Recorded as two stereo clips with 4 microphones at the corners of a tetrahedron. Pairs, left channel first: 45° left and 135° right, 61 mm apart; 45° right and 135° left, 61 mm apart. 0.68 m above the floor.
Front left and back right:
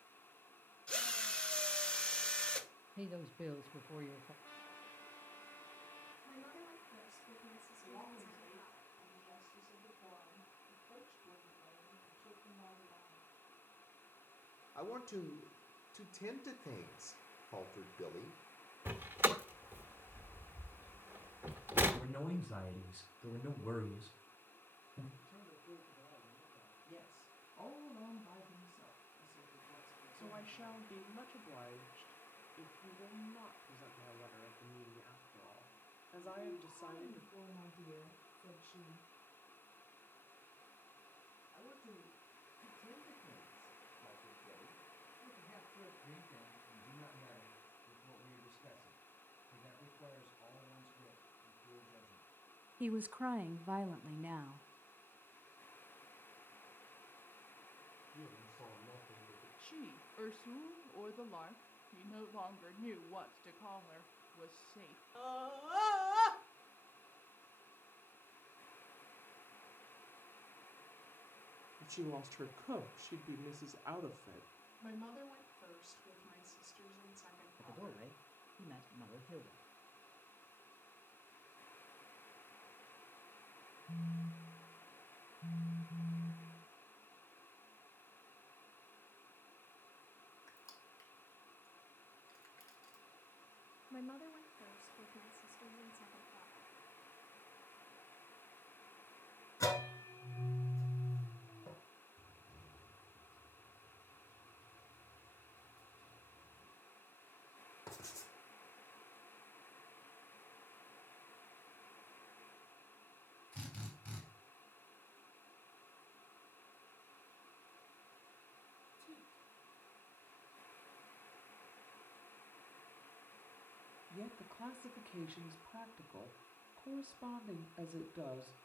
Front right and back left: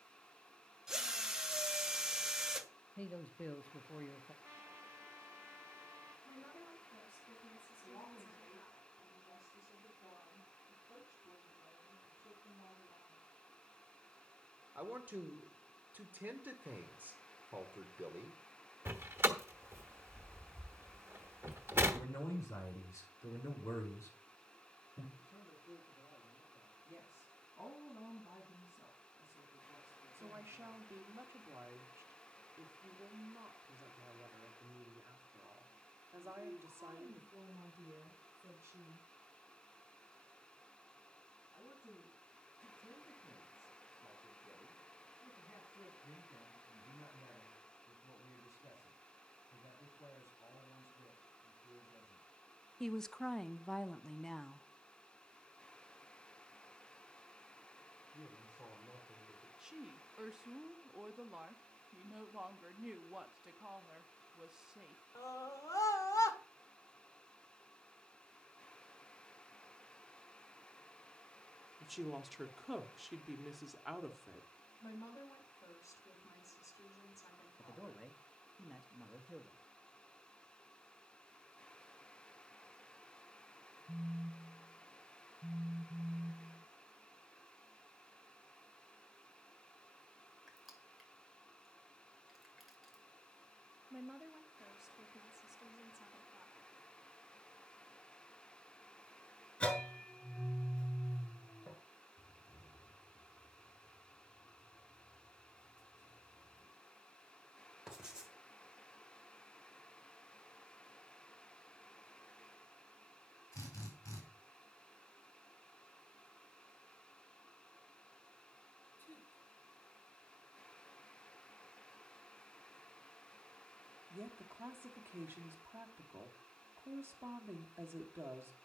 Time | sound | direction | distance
0.9 | a drill | 75° left | 0.8 m
3.0 | a man speaking | 80° right | 0.6 m
4.4 | a trumpet | 90° left | 2.5 m
6.2 | a woman speaking | 10° left | 6.5 m
7.8 | a woman speaking | 20° right | 4.5 m
14.8 | a man speaking | 75° left | 1.5 m
18.9 | a door slam | 175° left | 1.3 m
21.9 | a man speaking | 10° right | 6.5 m
25.2 | a man speaking | 10° left | 6.5 m
26.9 | a woman speaking | straight ahead | 8 m
30.1 | a woman speaking | 100° left | 1.6 m
36.2 | a woman speaking | 95° left | 3 m
41.5 | a man speaking | 5° right | 5.5 m
46.0 | a man speaking | 10° right | 6 m
52.8 | a woman speaking | 115° right | 0.5 m
58.1 | a man speaking | 15° left | 2.5 m
59.6 | a woman speaking | 75° left | 0.6 m
65.2 | a scream | 50° right | 1.8 m
71.8 | a woman speaking | 140° right | 1.0 m
74.8 | a woman speaking | 40° right | 3 m
77.6 | a man speaking | 125° right | 1.0 m
83.9 | a phone buzzing | 65° left | 0.6 m
90.5 | crushing | 45° left | 2.5 m
93.9 | a woman speaking | 60° left | 0.8 m
99.6 | a bell | 25° left | 1.7 m
102.2 | a cupboard door | 20° right | 6 m
107.9 | writing | 55° left | 3 m
113.5 | a drill | 20° right | 4.5 m
119.0 | a woman speaking | 10° left | 2.5 m
124.1 | a woman speaking | 170° left | 1.3 m